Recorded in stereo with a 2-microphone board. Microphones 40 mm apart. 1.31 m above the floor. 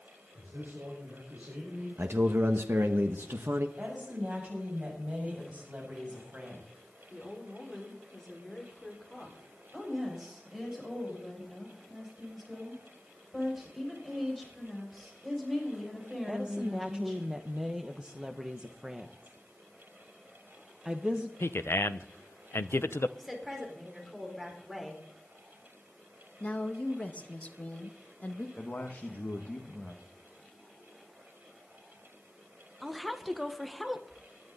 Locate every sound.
0.3 s a man speaking: 65° right (ahead or behind), 5.5 m; by 1.9 s 45° right (ahead or behind), 5 m
2.0 s a man speaking: 65° right (ahead or behind), 1.1 m
3.8 s a woman speaking: 40° right (ahead or behind), 7 m
7.1 s a woman speaking: 10° left (ahead or behind), 5 m
9.7 s a woman speaking: 5° right (ahead or behind), 6.5 m
16.3 s a woman speaking: 25° right (ahead or behind), 0.8 m
21.4 s a man speaking: 75° left (ahead or behind), 0.7 m
23.2 s a woman speaking: 5° right (ahead or behind), 4.5 m
26.4 s a woman speaking: 35° left (ahead or behind), 1.8 m
28.6 s a man speaking: 45° left (ahead or behind), 1.3 m
32.8 s a woman speaking: centre (ahead or behind), 1.3 m